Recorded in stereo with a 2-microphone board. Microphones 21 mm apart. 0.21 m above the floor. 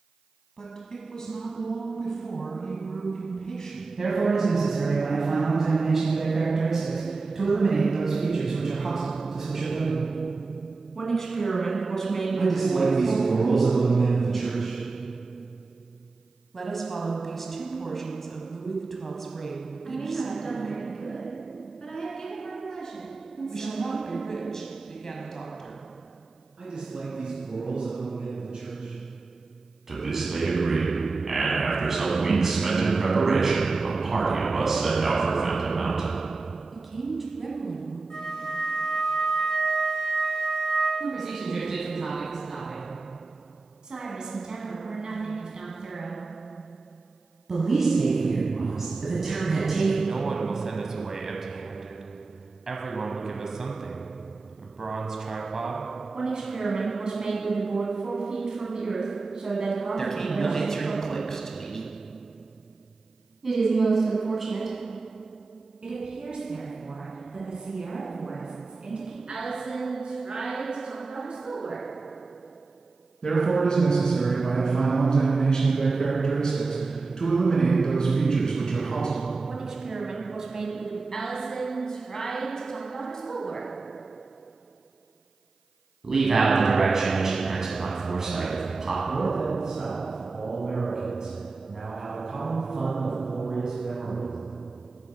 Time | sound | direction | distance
0.6 | a woman speaking | 35° left (ahead or behind) | 1.2 m
4.0 | a man speaking | 20° right (ahead or behind) | 1.6 m
10.9 | a woman speaking | 20° left (ahead or behind) | 1.4 m
12.4 | a man speaking | 10° left (ahead or behind) | 1.7 m
16.5 | a woman speaking | 10° left (ahead or behind) | 1.1 m
19.9 | a woman speaking | 35° left (ahead or behind) | 2.5 m
23.5 | a woman speaking | 25° left (ahead or behind) | 1.4 m
26.6 | a man speaking | 60° right (ahead or behind) | 2.5 m
29.9 | a man speaking | 20° right (ahead or behind) | 2 m
36.7 | a woman speaking | 5° right (ahead or behind) | 1.5 m
38.1 | a flute | 35° left (ahead or behind) | 1.7 m
41.0 | a man speaking | 20° right (ahead or behind) | 2.5 m
43.8 | a woman speaking | 40° right (ahead or behind) | 1.8 m
47.5 | a woman speaking | 15° right (ahead or behind) | 1.4 m
50.0 | a man speaking | 25° right (ahead or behind) | 1.0 m
56.1 | a woman speaking | 45° right (ahead or behind) | 1.7 m
60.0 | a man speaking | 25° left (ahead or behind) | 1.0 m
63.4 | a woman speaking | 5° right (ahead or behind) | 1.4 m
65.8 | a woman speaking | 55° right (ahead or behind) | 1.9 m
69.3 | a woman speaking | 60° right (ahead or behind) | 3 m
73.2 | a man speaking | 40° left (ahead or behind) | 2.5 m
79.5 | a woman speaking | 30° right (ahead or behind) | 1.2 m
81.1 | a woman speaking | 35° left (ahead or behind) | 1.4 m
86.0 | a man speaking | 25° right (ahead or behind) | 1.8 m
89.1 | a man speaking | 40° right (ahead or behind) | 1.7 m